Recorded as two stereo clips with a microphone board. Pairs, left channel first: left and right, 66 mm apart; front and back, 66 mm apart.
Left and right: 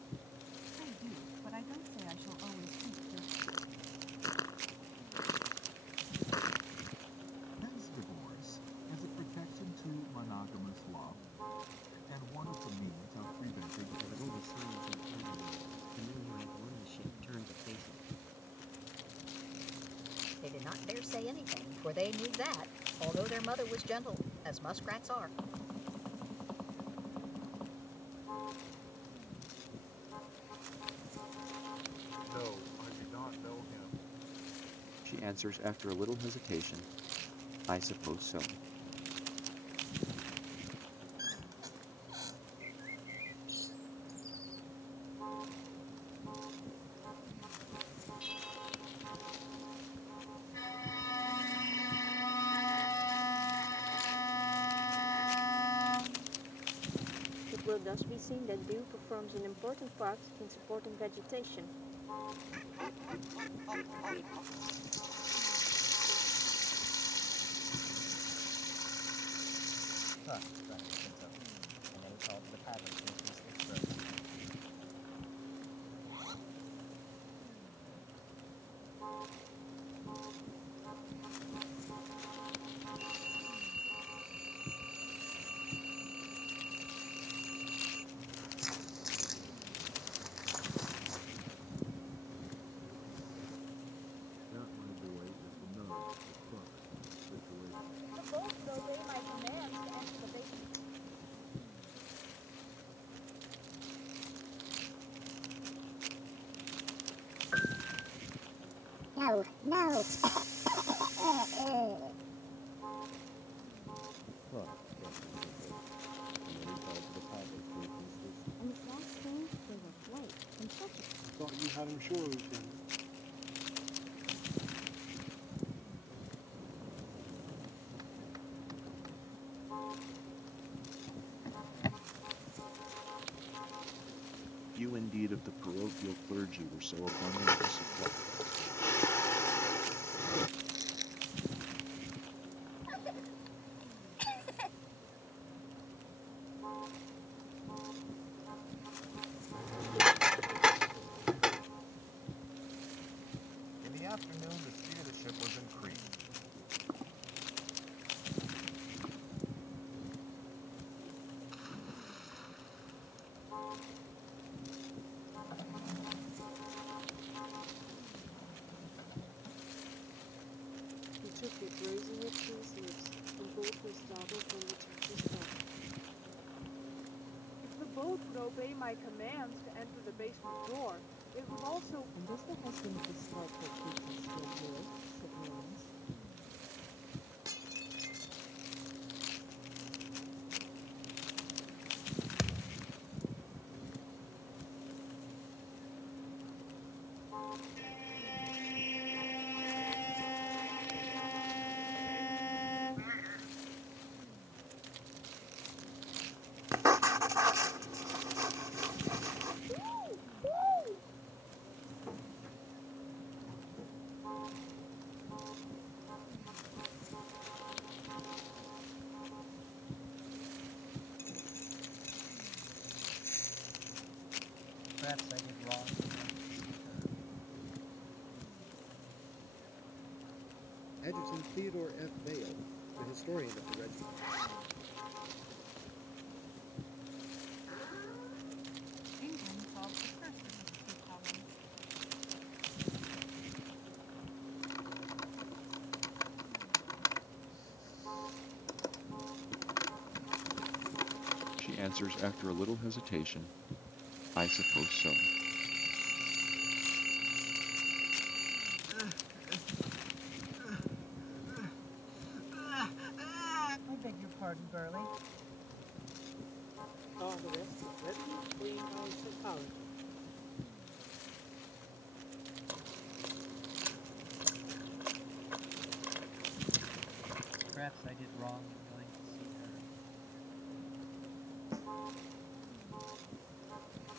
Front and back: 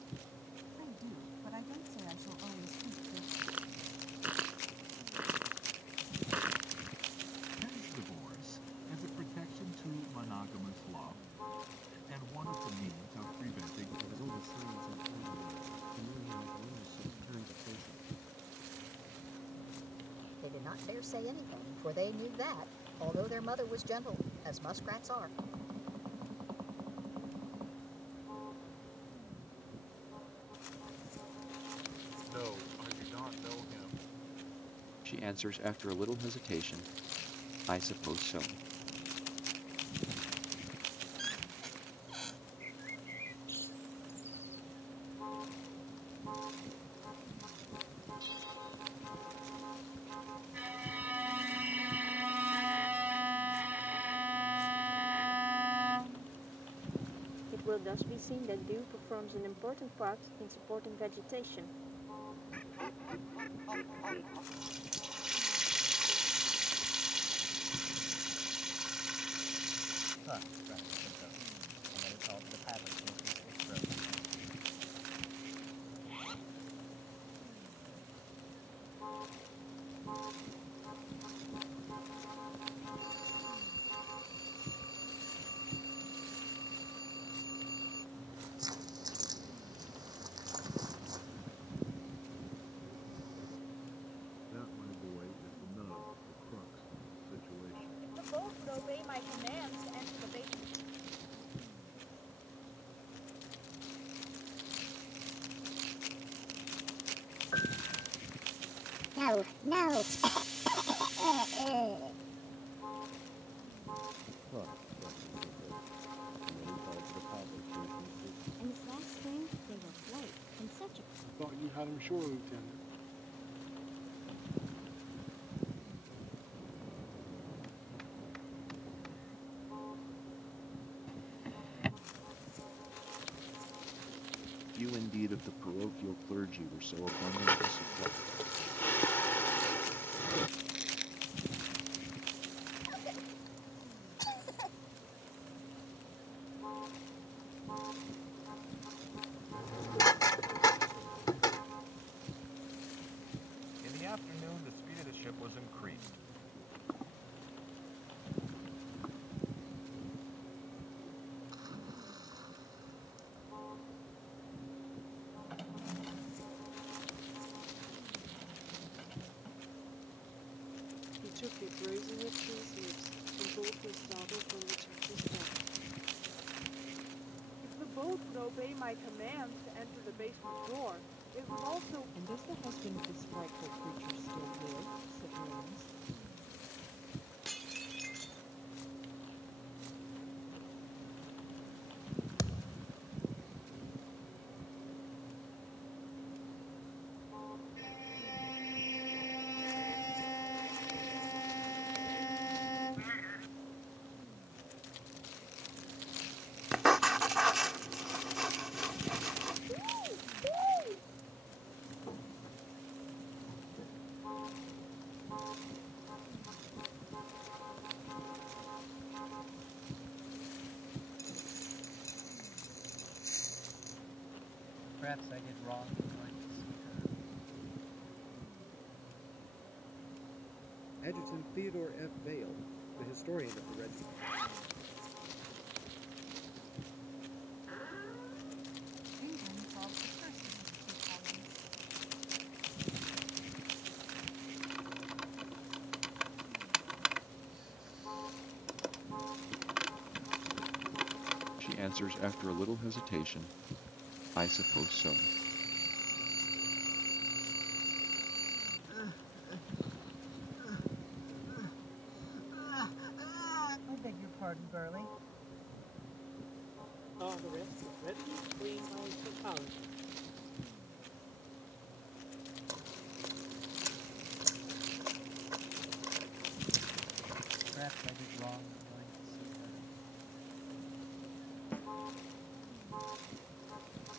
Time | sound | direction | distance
0.8 | a woman speaking | 150° right | ?
3.3 | a crack | 115° left | ?
7.6 | a man speaking | 85° left | ?
14.0 | a man speaking | 175° left | ?
20.4 | a woman speaking | 165° right | ?
25.4 | knocking | straight behind | ?
32.2 | a man speaking | 110° left | ?
35.0 | a man speaking | 70° right | ?
41.2 | a squeak | 80° right | ?
42.6 | a bird | 50° right | ?
48.2 | a bell | 165° right | ?
50.5 | a violin | 120° left | ?
57.5 | a woman speaking | 130° right | ?
62.5 | laughter | 25° right | ?
64.5 | a running tap | 100° left | ?
70.3 | a man speaking | 90° left | ?
76.0 | a zipper | 75° right | ?
83.0 | a phone ringing | 10° right | ?
88.2 | keys jangling | 175° right | ?
94.5 | a man speaking | 80° right | ?
98.0 | a woman speaking | 70° right | ?
100.7 | scissors | 45° left | ?
107.5 | a piano | 10° left | ?
109.2 | a cough | 80° right | ?
114.5 | a man speaking | 125° left | ?
118.6 | a woman speaking | 95° left | ?
121.2 | a man speaking | 120° right | ?
126.5 | a bell | 80° right | ?
131.1 | a drawer | 80° left | ?
134.8 | a man speaking | 25° right | ?
137.1 | breathing | 55° left | ?
140.6 | crumpling | 100° right | ?
142.9 | a cough | 20° left | ?
149.5 | dishes clattering | 10° right | ?
153.8 | a man speaking | 120° right | ?
156.6 | footsteps | 85° right | ?
161.5 | a splash | 175° right | ?
165.4 | a drawer | 95° left | ?
171.2 | a woman speaking | 90° right | ?
177.6 | a woman speaking | 130° left | ?
182.2 | a woman speaking | 85° left | ?
187.4 | dishes clattering | 85° right | ?
192.4 | a thud | 5° right | ?
197.8 | a violin | 40° left | ?
203.0 | a cat meowing | 55° right | ?
206.7 | writing | 95° right | ?
209.7 | a bird | 150° right | ?
211.8 | a drawer | 10° right | ?
221.2 | a dropped coin | 40° left | ?
225.0 | a man speaking | 70° left | ?
231.0 | a man speaking | 55° left | ?
234.1 | a zipper | 60° left | ?
237.7 | a squeak | 65° left | ?
239.2 | a woman speaking | 155° left | ?
244.6 | typing on a keyboard | 105° left | ?
251.6 | a man speaking | 45° left | ?
254.4 | a phone ringing | 5° right | ?
258.9 | crying | 5° left | ?
263.9 | a man speaking | 135° right | ?
267.2 | a man speaking | 120° left | ?
272.7 | chewing | 145° right | ?
277.8 | a man speaking | 160° right | ?
281.7 | a snare drum | 65° right | ?